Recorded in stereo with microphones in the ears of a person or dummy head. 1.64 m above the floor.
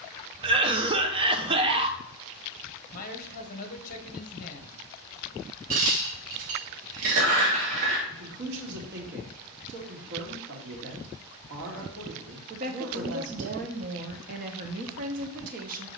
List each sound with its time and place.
0.4 s a cough: 35° right (ahead or behind), 0.9 m
2.9 s a man speaking: 50° left (ahead or behind), 1.4 m
5.7 s a crack: 45° right (ahead or behind), 3 m
8.1 s a man speaking: 70° right (ahead or behind), 2.5 m
12.5 s a woman speaking: 50° right (ahead or behind), 1.4 m